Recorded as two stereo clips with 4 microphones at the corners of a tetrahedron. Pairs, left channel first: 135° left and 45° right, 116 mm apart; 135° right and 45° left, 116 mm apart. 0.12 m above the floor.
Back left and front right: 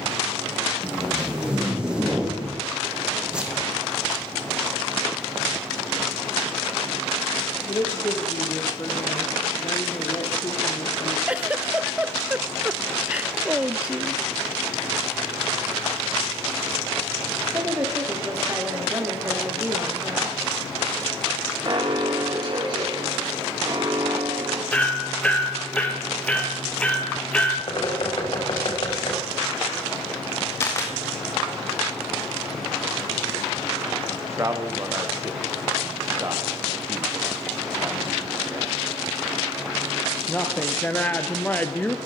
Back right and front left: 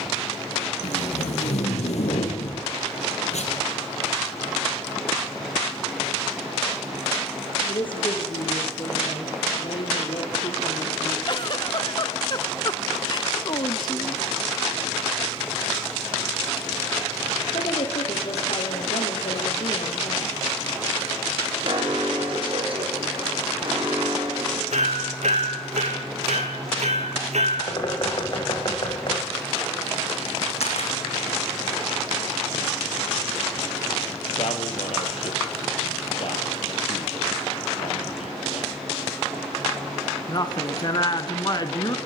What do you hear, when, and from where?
0.8 s tape being pulled: 125° right, 4.5 m
7.7 s a woman speaking: 175° right, 5.5 m
11.3 s a giggle: 120° right, 0.9 m
17.5 s a woman speaking: 115° right, 7.5 m
21.6 s an alarm: 5° left, 7.5 m
24.7 s hammering: 55° left, 4 m
27.7 s a bird: 175° left, 6.5 m
30.6 s a camera shutter: 160° right, 5.5 m
34.1 s a man speaking: 110° right, 4 m
40.3 s a woman speaking: 160° right, 1.9 m